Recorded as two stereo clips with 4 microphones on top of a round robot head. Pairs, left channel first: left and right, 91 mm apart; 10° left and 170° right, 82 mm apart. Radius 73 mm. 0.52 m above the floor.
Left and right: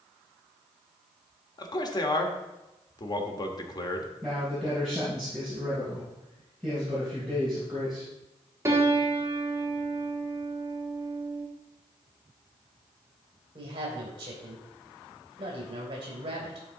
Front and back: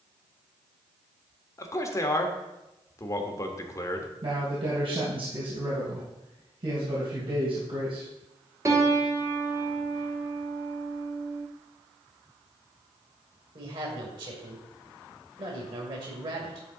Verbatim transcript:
Of course they are, the Wobble Bug declared. Now the debtor's sentence is irrevocable. He has but a few days of grace. We have no chicken. Not even a wretched rabbit.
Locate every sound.
1.6 s a man speaking: 55° left, 1.5 m
4.2 s a man speaking: straight behind, 3 m
8.7 s a piano: 135° right, 1.4 m
13.6 s a woman speaking: 130° right, 2.5 m